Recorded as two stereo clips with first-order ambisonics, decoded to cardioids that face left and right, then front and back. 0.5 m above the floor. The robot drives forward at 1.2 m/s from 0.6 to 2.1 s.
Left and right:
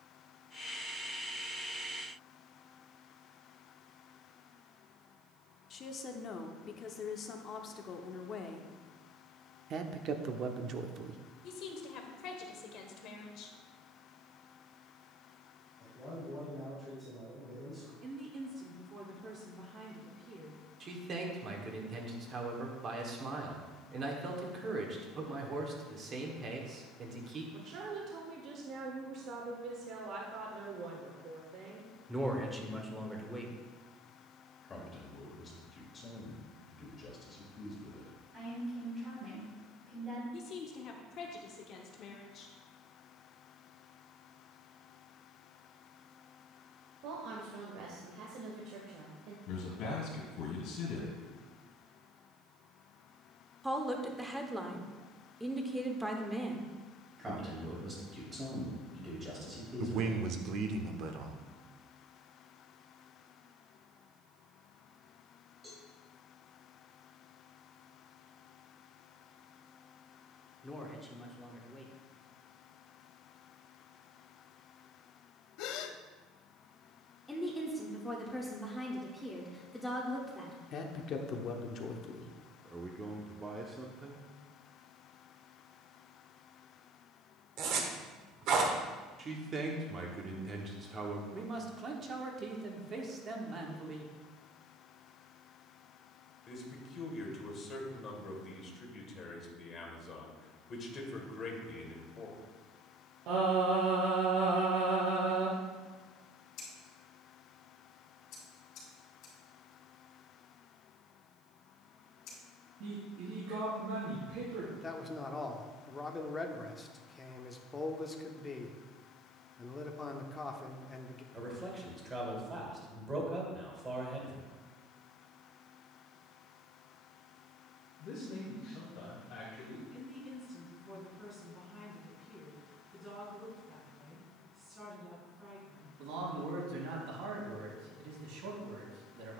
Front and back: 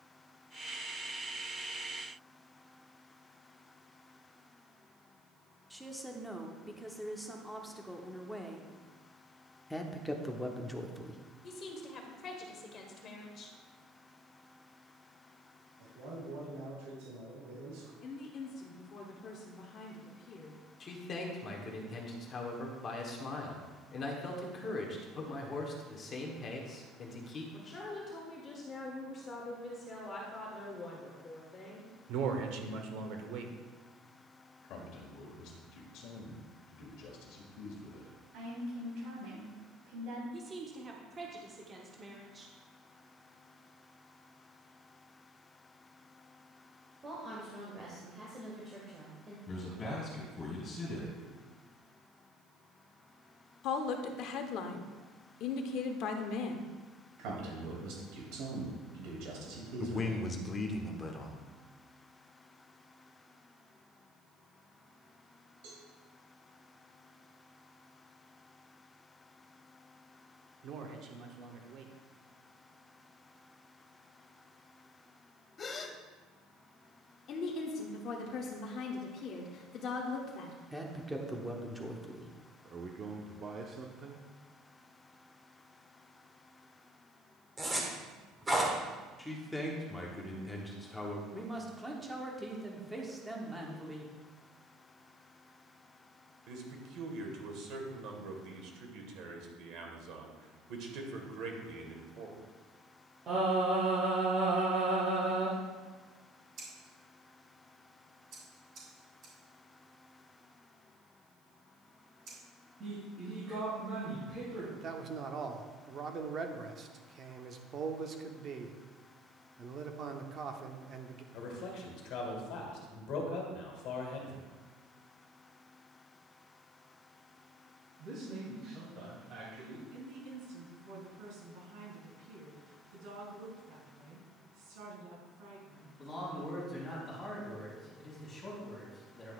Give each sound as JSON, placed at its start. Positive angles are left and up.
{"t": 5.7, "sound": "a woman speaking", "azimuth_deg": 85, "distance_m": 0.8}
{"t": 9.7, "sound": "a man speaking", "azimuth_deg": -80, "distance_m": 0.7}
{"t": 11.4, "sound": "a woman speaking", "azimuth_deg": 55, "distance_m": 1.5}
{"t": 15.8, "sound": "a man speaking", "azimuth_deg": 175, "distance_m": 4.0}
{"t": 18.0, "sound": "a woman speaking", "azimuth_deg": -40, "distance_m": 1.2}
{"t": 20.8, "sound": "a man speaking", "azimuth_deg": -45, "distance_m": 1.4}
{"t": 27.5, "sound": "a woman speaking", "azimuth_deg": -60, "distance_m": 1.3}
{"t": 32.1, "sound": "a man speaking", "azimuth_deg": -175, "distance_m": 1.4}
{"t": 34.6, "sound": "a man speaking", "azimuth_deg": 30, "distance_m": 1.7}
{"t": 38.3, "sound": "a woman speaking", "azimuth_deg": -165, "distance_m": 4.0}
{"t": 40.3, "sound": "a woman speaking", "azimuth_deg": 110, "distance_m": 0.9}
{"t": 47.0, "sound": "a woman speaking", "azimuth_deg": -110, "distance_m": 1.6}
{"t": 49.5, "sound": "a man speaking", "azimuth_deg": 60, "distance_m": 3.5}
{"t": 53.6, "sound": "a woman speaking", "azimuth_deg": -5, "distance_m": 0.9}
{"t": 57.2, "sound": "a man speaking", "azimuth_deg": -165, "distance_m": 3.0}
{"t": 59.8, "sound": "a man speaking", "azimuth_deg": -65, "distance_m": 0.9}
{"t": 65.6, "sound": "a cowbell", "azimuth_deg": -175, "distance_m": 4.5}
{"t": 70.6, "sound": "a man speaking", "azimuth_deg": 170, "distance_m": 1.1}
{"t": 75.6, "sound": "a gasp", "azimuth_deg": 65, "distance_m": 0.6}
{"t": 77.3, "sound": "a woman speaking", "azimuth_deg": 10, "distance_m": 1.0}
{"t": 80.7, "sound": "a man speaking", "azimuth_deg": 90, "distance_m": 1.0}
{"t": 82.7, "sound": "a man speaking", "azimuth_deg": -150, "distance_m": 0.7}
{"t": 87.6, "sound": "a zipper", "azimuth_deg": -105, "distance_m": 1.4}
{"t": 89.2, "sound": "a man speaking", "azimuth_deg": -75, "distance_m": 1.2}
{"t": 91.3, "sound": "a man speaking", "azimuth_deg": -105, "distance_m": 1.1}
{"t": 96.5, "sound": "a man speaking", "azimuth_deg": 145, "distance_m": 1.9}
{"t": 103.3, "sound": "singing", "azimuth_deg": -120, "distance_m": 5.0}
{"t": 106.6, "sound": "scissors", "azimuth_deg": 125, "distance_m": 4.0}
{"t": 112.8, "sound": "a man speaking", "azimuth_deg": -120, "distance_m": 4.5}
{"t": 114.8, "sound": "a man speaking", "azimuth_deg": 150, "distance_m": 0.9}
{"t": 121.3, "sound": "a man speaking", "azimuth_deg": -15, "distance_m": 2.0}
{"t": 128.0, "sound": "a man speaking", "azimuth_deg": 130, "distance_m": 2.5}
{"t": 129.9, "sound": "a woman speaking", "azimuth_deg": -175, "distance_m": 4.5}
{"t": 136.0, "sound": "a man speaking", "azimuth_deg": -80, "distance_m": 3.5}